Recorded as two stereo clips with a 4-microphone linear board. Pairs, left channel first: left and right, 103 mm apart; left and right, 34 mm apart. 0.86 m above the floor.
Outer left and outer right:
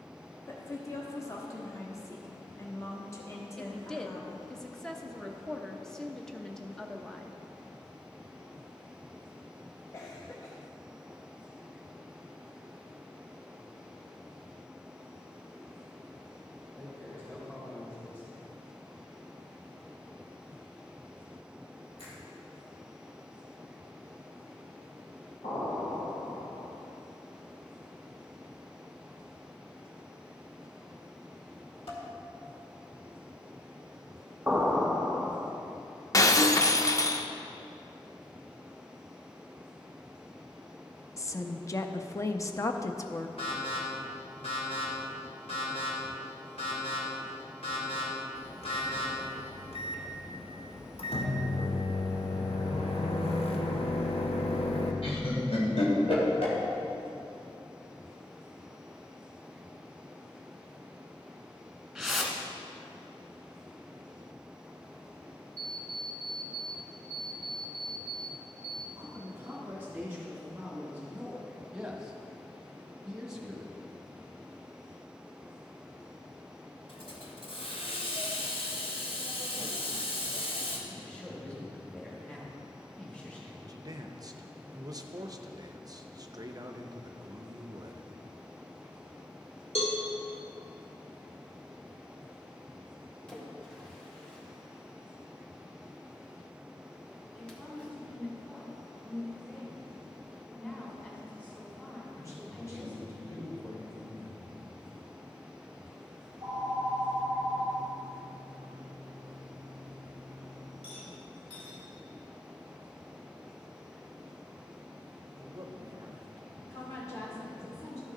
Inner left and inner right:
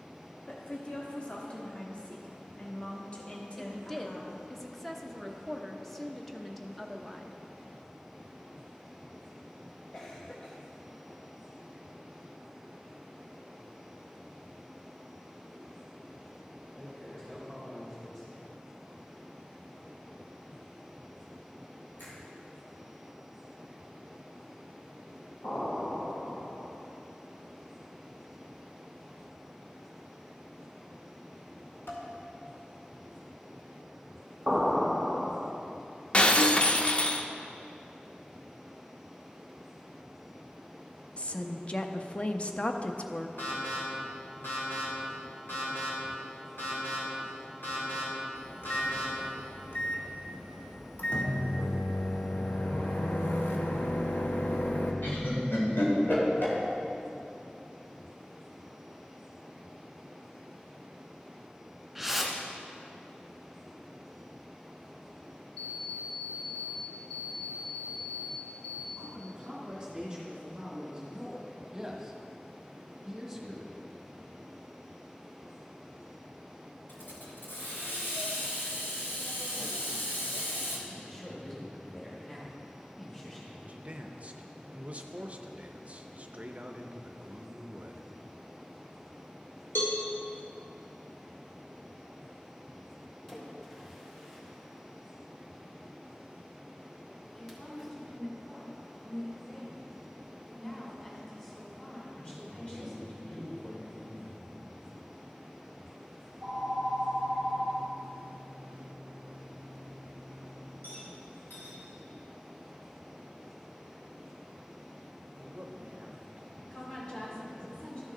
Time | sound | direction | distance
0.5 | a woman speaking | 30° left (ahead or behind) | 1.2 m
3.6 | a woman speaking | 5° left (ahead or behind) | 0.8 m
9.9 | a cough | 30° left (ahead or behind) | 0.7 m
16.8 | a man speaking | 20° left (ahead or behind) | 2.5 m
22.0 | a finger snap | 75° left (ahead or behind) | 3 m
25.4 | an explosion | 75° left (ahead or behind) | 3.5 m
31.9 | dishes clattering | 75° left (ahead or behind) | 1.7 m
34.5 | an explosion | 5° right (ahead or behind) | 1.1 m
36.1 | breaking glass | 35° left (ahead or behind) | 0.5 m
41.2 | a woman speaking | 30° left (ahead or behind) | 0.6 m
43.4 | an alarm | 80° left | 2.5 m
48.4 | a microwave | 70° left (ahead or behind) | 0.9 m
55.0 | laughter | 75° left (ahead or behind) | 2.5 m
62.0 | a whoosh | centre (ahead or behind) | 1.8 m
65.6 | an alarm clock | 15° left (ahead or behind) | 2.5 m
69.0 | a man speaking | 20° right (ahead or behind) | 2.5 m
71.7 | a man speaking | 5° right (ahead or behind) | 1.3 m
76.9 | a hiss | 70° left (ahead or behind) | 1.7 m
80.9 | a man speaking | 10° left (ahead or behind) | 1.7 m
83.7 | a man speaking | 35° right (ahead or behind) | 0.6 m
89.8 | a cowbell | 75° left (ahead or behind) | 1.6 m
93.3 | a splash | 10° left (ahead or behind) | 1.7 m
97.3 | a woman speaking | 10° left (ahead or behind) | 3 m
102.1 | a man speaking | 35° left (ahead or behind) | 3 m
106.2 | a phone ringing | 15° right (ahead or behind) | 2.5 m
110.8 | a rattle | 75° left (ahead or behind) | 3 m
115.4 | a man speaking | 35° right (ahead or behind) | 0.8 m
116.7 | a woman speaking | 30° left (ahead or behind) | 3 m